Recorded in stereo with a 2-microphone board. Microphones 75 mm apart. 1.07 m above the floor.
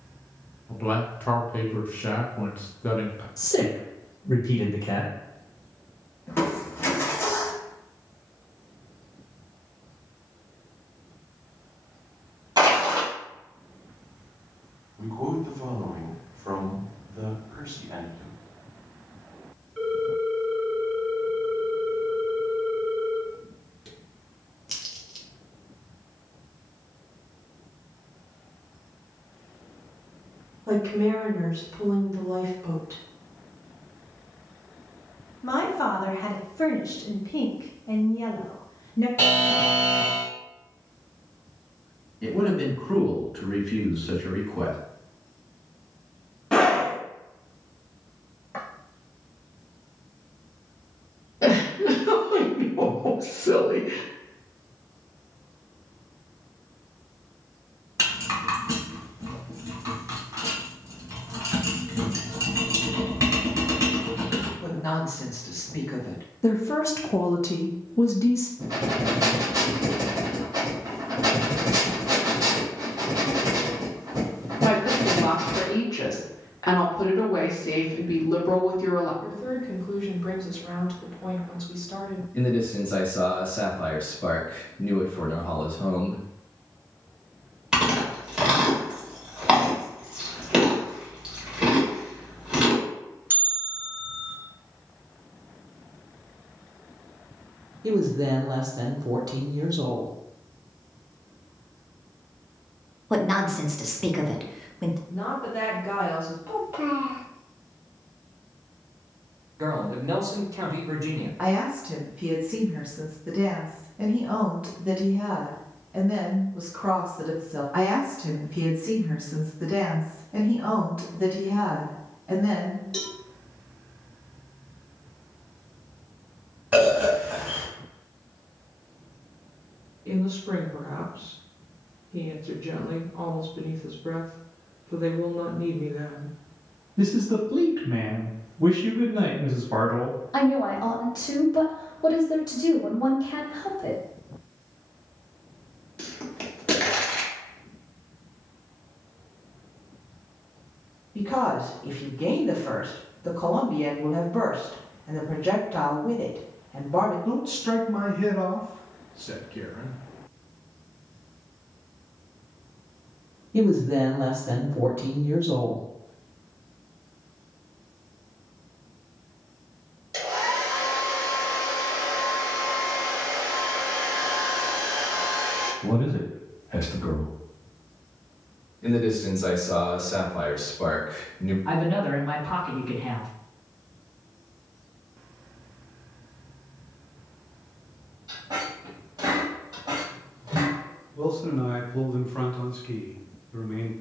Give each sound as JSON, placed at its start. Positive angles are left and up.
{"t": 0.7, "sound": "a man speaking", "side_deg": 25, "distance_m": 0.6}
{"t": 3.4, "sound": "a man speaking", "side_deg": 60, "distance_m": 0.9}
{"t": 6.3, "sound": "crushing", "side_deg": 35, "distance_m": 0.6}
{"t": 12.6, "sound": "crushing", "side_deg": -70, "distance_m": 1.2}
{"t": 15.0, "sound": "a man speaking", "side_deg": -50, "distance_m": 1.3}
{"t": 19.8, "sound": "a ringtone", "side_deg": -5, "distance_m": 1.3}
{"t": 23.9, "sound": "a crack", "side_deg": 0, "distance_m": 0.7}
{"t": 30.7, "sound": "a woman speaking", "side_deg": -45, "distance_m": 1.2}
{"t": 35.4, "sound": "a woman speaking", "side_deg": 55, "distance_m": 0.7}
{"t": 39.2, "sound": "a buzzer", "side_deg": 30, "distance_m": 1.3}
{"t": 42.2, "sound": "a man speaking", "side_deg": 0, "distance_m": 1.9}
{"t": 46.5, "sound": "a scream", "side_deg": 10, "distance_m": 0.5}
{"t": 48.5, "sound": "footsteps", "side_deg": 35, "distance_m": 1.3}
{"t": 51.4, "sound": "a giggle", "side_deg": 50, "distance_m": 1.0}
{"t": 58.0, "sound": "a rattle", "side_deg": -50, "distance_m": 1.1}
{"t": 64.6, "sound": "a woman speaking", "side_deg": 45, "distance_m": 0.9}
{"t": 66.4, "sound": "a woman speaking", "side_deg": 40, "distance_m": 0.5}
{"t": 68.6, "sound": "breathing", "side_deg": -60, "distance_m": 0.7}
{"t": 74.6, "sound": "a woman speaking", "side_deg": 60, "distance_m": 1.0}
{"t": 79.2, "sound": "a woman speaking", "side_deg": 5, "distance_m": 1.4}
{"t": 82.3, "sound": "a man speaking", "side_deg": 20, "distance_m": 1.3}
{"t": 87.7, "sound": "chewing", "side_deg": -10, "distance_m": 1.3}
{"t": 93.3, "sound": "a bell", "side_deg": -30, "distance_m": 0.7}
{"t": 97.8, "sound": "a woman speaking", "side_deg": -65, "distance_m": 0.7}
{"t": 103.1, "sound": "a woman speaking", "side_deg": 0, "distance_m": 0.6}
{"t": 105.1, "sound": "a woman speaking", "side_deg": 25, "distance_m": 0.9}
{"t": 106.5, "sound": "a child speaking", "side_deg": -30, "distance_m": 1.0}
{"t": 109.6, "sound": "a man speaking", "side_deg": -50, "distance_m": 0.8}
{"t": 111.4, "sound": "a woman speaking", "side_deg": -20, "distance_m": 0.6}
{"t": 117.7, "sound": "a woman speaking", "side_deg": -25, "distance_m": 1.6}
{"t": 122.9, "sound": "a cowbell", "side_deg": 5, "distance_m": 0.6}
{"t": 126.7, "sound": "a bird", "side_deg": -20, "distance_m": 1.0}
{"t": 130.1, "sound": "a woman speaking", "side_deg": -45, "distance_m": 0.9}
{"t": 137.0, "sound": "a man speaking", "side_deg": -65, "distance_m": 0.9}
{"t": 140.3, "sound": "a woman speaking", "side_deg": 70, "distance_m": 1.0}
{"t": 146.0, "sound": "a pop", "side_deg": 15, "distance_m": 0.7}
{"t": 151.2, "sound": "a woman speaking", "side_deg": 25, "distance_m": 0.8}
{"t": 157.2, "sound": "a man speaking", "side_deg": 5, "distance_m": 1.3}
{"t": 163.5, "sound": "a woman speaking", "side_deg": -30, "distance_m": 0.8}
{"t": 170.1, "sound": "a hair dryer", "side_deg": -60, "distance_m": 1.0}
{"t": 175.8, "sound": "a man speaking", "side_deg": 40, "distance_m": 1.2}
{"t": 178.8, "sound": "a man speaking", "side_deg": 5, "distance_m": 1.6}
{"t": 181.7, "sound": "a man speaking", "side_deg": 0, "distance_m": 1.9}
{"t": 188.3, "sound": "a squeak", "side_deg": -70, "distance_m": 1.0}
{"t": 191.2, "sound": "a man speaking", "side_deg": 15, "distance_m": 0.9}